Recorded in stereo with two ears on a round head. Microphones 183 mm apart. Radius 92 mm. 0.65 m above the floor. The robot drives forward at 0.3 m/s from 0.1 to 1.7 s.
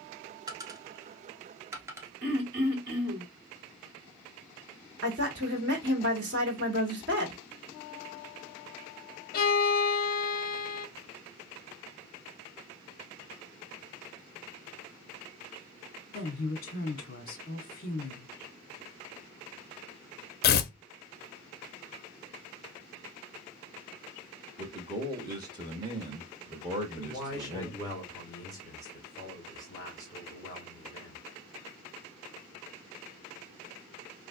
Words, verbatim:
I thought to have met him by the side of my brother's bed. Then he returned to us, all fuming. What the goal is to the man, the bargain is why to should I dwell upon the incidents that followed this last overwhelming event?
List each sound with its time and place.
0.5 s a dropped coin: 20° right (ahead or behind), 0.6 m; by 2.1 s 15° right (ahead or behind), 0.8 m
2.2 s throat clearing: 55° right (ahead or behind), 1.5 m
5.0 s a woman speaking: 55° right (ahead or behind), 1.4 m
9.3 s a violin: 45° left (ahead or behind), 0.6 m
16.1 s a woman speaking: 45° left (ahead or behind), 1.1 m
20.4 s tearing paper: 50° left (ahead or behind), 0.5 m
24.6 s a man speaking: 20° right (ahead or behind), 0.9 m
26.9 s a man speaking: 20° left (ahead or behind), 1.9 m